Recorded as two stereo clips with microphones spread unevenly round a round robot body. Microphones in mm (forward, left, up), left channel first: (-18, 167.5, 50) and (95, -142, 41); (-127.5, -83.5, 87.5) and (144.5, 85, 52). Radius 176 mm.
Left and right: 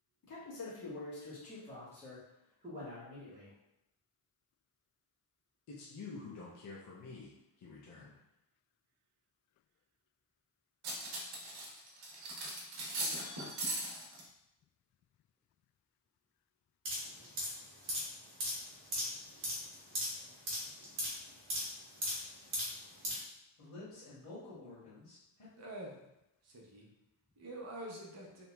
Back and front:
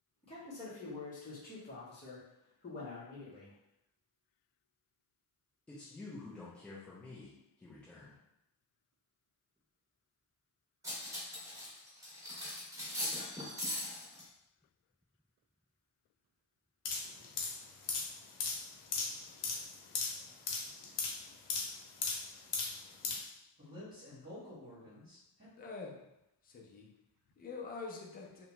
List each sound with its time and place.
0.2 s a man speaking: 140° left, 1.5 m; by 3.6 s 85° right, 1.2 m
5.7 s a man speaking: 120° left, 0.5 m
10.8 s cutlery clinking: 50° right, 0.7 m
16.9 s dripping: 125° right, 0.8 m
23.6 s a man speaking: 90° left, 1.4 m
25.6 s a man speaking: 85° right, 0.6 m